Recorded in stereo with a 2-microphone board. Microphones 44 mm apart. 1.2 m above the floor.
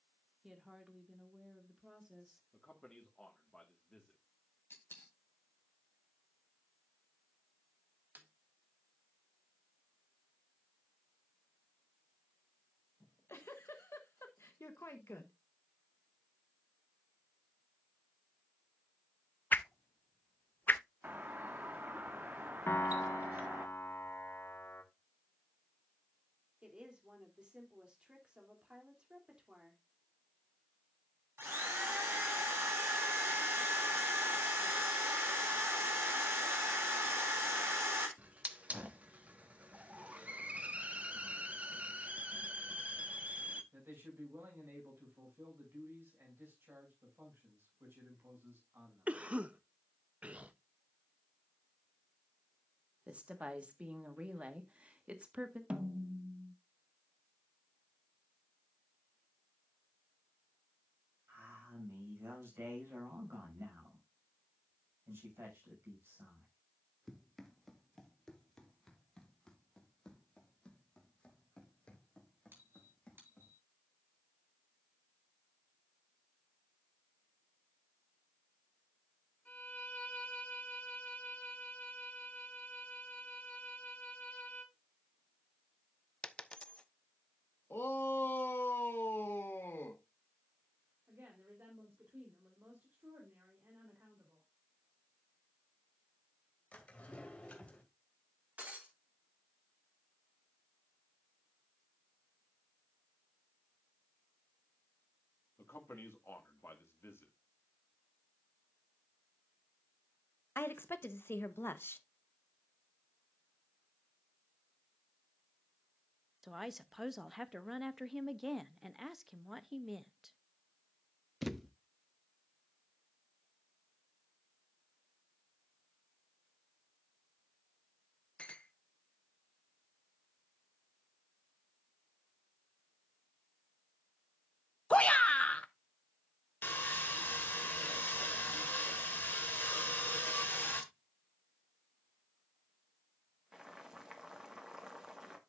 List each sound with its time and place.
0.4 s a woman speaking: 10° right (ahead or behind), 2.0 m
2.5 s a man speaking: 20° left (ahead or behind), 1.7 m
4.7 s a dropped coin: 70° left (ahead or behind), 2.5 m
8.2 s a snare drum: 50° right (ahead or behind), 1.5 m
13.0 s a giggle: 85° left, 1.1 m
19.5 s a whoosh: 50° left (ahead or behind), 0.6 m
21.0 s a doorbell: 50° right (ahead or behind), 1.2 m
22.7 s a piano: 65° left (ahead or behind), 1.4 m
26.6 s a woman speaking: 25° right (ahead or behind), 3 m
31.4 s a drill: 80° right, 2.5 m
38.2 s a hiss: 35° right (ahead or behind), 1.0 m
43.7 s a man speaking: 65° right (ahead or behind), 7 m
49.1 s a cough: 35° right (ahead or behind), 0.7 m
53.1 s a woman speaking: 30° right (ahead or behind), 1.5 m
55.7 s a snare drum: 25° right (ahead or behind), 1.0 m
61.3 s a man speaking: 80° right, 6.5 m
67.1 s running footsteps: 5° left (ahead or behind), 1.4 m; by 73.5 s 25° left (ahead or behind), 4 m
72.5 s a squeak: 60° right (ahead or behind), 7.5 m
79.5 s a violin: 40° left (ahead or behind), 4 m
86.2 s a dropped coin: 25° left (ahead or behind), 0.6 m
87.7 s a shout: 60° left (ahead or behind), 1.4 m
91.1 s a woman speaking: 65° right (ahead or behind), 3.5 m
96.7 s a drawer: 35° left (ahead or behind), 2.5 m
98.6 s breaking glass: 40° right (ahead or behind), 4.5 m
105.6 s a man speaking: 80° left, 2 m
110.5 s a woman speaking: 65° left (ahead or behind), 1.0 m
116.4 s a woman speaking: 10° right (ahead or behind), 0.6 m
121.4 s a thud: centre (ahead or behind), 0.5 m
128.4 s a clink: 30° left (ahead or behind), 0.7 m
134.9 s a shout: 30° left (ahead or behind), 0.5 m
136.6 s sawing: 55° left (ahead or behind), 1.4 m
143.5 s boiling: 15° right (ahead or behind), 1.6 m